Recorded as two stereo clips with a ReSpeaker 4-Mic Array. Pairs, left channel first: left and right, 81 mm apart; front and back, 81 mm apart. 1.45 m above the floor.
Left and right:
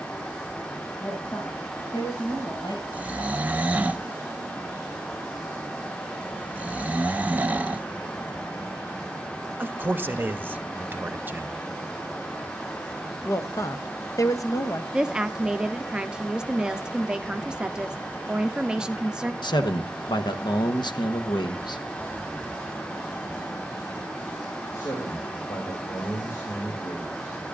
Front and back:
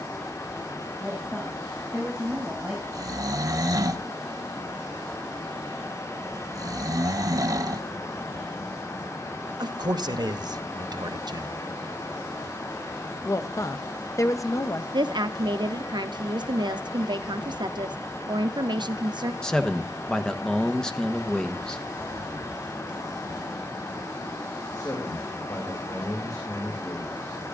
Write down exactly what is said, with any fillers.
Of course it is, retorted Jen. Wolf thought. There was no one. This act made it a crime to use the males to convey contraceptives or information concerning. Seven, by that long span of waves. Seven, by that long span of waves.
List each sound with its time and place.
1.0 s a woman speaking: 100° left, 6 m
2.9 s snoring: 160° right, 0.5 m
9.6 s a man speaking: 155° right, 0.8 m
13.2 s a woman speaking: 45° left, 0.7 m
14.9 s a woman speaking: 170° right, 0.6 m
19.4 s a man speaking: 80° left, 1.0 m
24.7 s a man speaking: 45° left, 2.5 m